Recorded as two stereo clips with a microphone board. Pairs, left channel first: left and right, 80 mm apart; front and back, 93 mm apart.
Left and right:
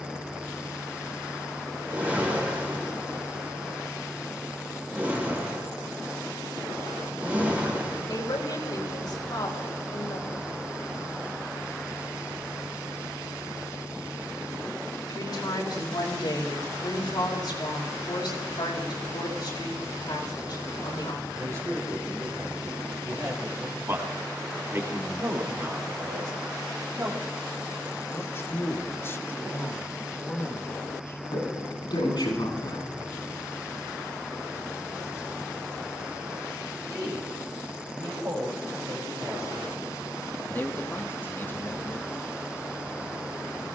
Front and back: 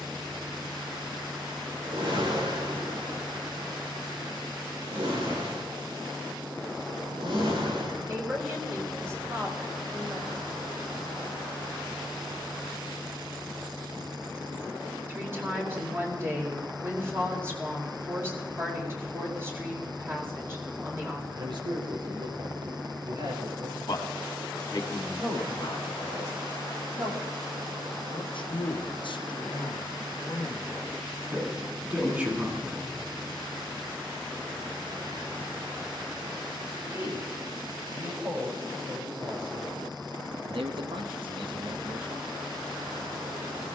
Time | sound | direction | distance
1.9 | a whoosh | 160° right | 4.5 m
8.1 | a woman speaking | 125° left | 4.5 m
15.1 | a woman speaking | 115° left | 4.5 m
21.4 | a man speaking | 145° right | 4 m
23.9 | a man speaking | 40° right | 3 m
25.2 | a man speaking | 130° right | 6.5 m
28.1 | a man speaking | 30° left | 1.2 m
31.3 | a man speaking | 110° left | 10 m
36.9 | a woman speaking | 125° right | 8.5 m
40.5 | a man speaking | 155° left | 1.3 m